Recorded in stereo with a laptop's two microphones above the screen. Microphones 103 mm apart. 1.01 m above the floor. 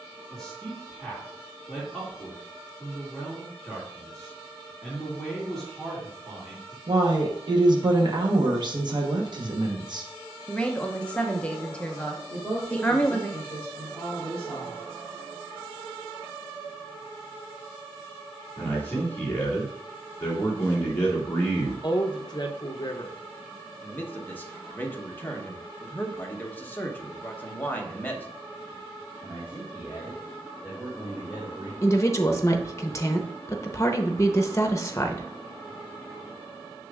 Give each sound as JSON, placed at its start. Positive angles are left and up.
{"t": 0.3, "sound": "a man speaking", "side_deg": 5, "distance_m": 2.0}
{"t": 6.9, "sound": "a woman speaking", "side_deg": -45, "distance_m": 1.0}
{"t": 10.5, "sound": "a woman speaking", "side_deg": 10, "distance_m": 0.5}
{"t": 12.3, "sound": "a woman speaking", "side_deg": -30, "distance_m": 3.0}
{"t": 18.6, "sound": "a man speaking", "side_deg": 20, "distance_m": 2.0}
{"t": 21.8, "sound": "a man speaking", "side_deg": 45, "distance_m": 0.7}
{"t": 23.8, "sound": "a man speaking", "side_deg": 20, "distance_m": 0.8}
{"t": 29.2, "sound": "a man speaking", "side_deg": -25, "distance_m": 1.5}
{"t": 31.8, "sound": "a woman speaking", "side_deg": 30, "distance_m": 0.7}